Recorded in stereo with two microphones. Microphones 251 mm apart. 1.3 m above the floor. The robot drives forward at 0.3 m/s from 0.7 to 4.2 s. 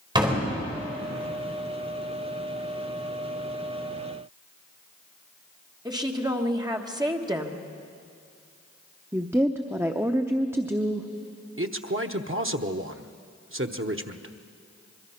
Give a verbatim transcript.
If she could only have saved him. You did what I ordered you to do. It's quite a possible one, said Sir Richmond.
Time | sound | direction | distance
0.1 | a door slam | 15° right (ahead or behind) | 4 m
5.8 | a woman speaking | 15° right (ahead or behind) | 1.5 m
9.1 | a woman speaking | 10° right (ahead or behind) | 0.7 m
11.6 | a man speaking | 50° right (ahead or behind) | 0.9 m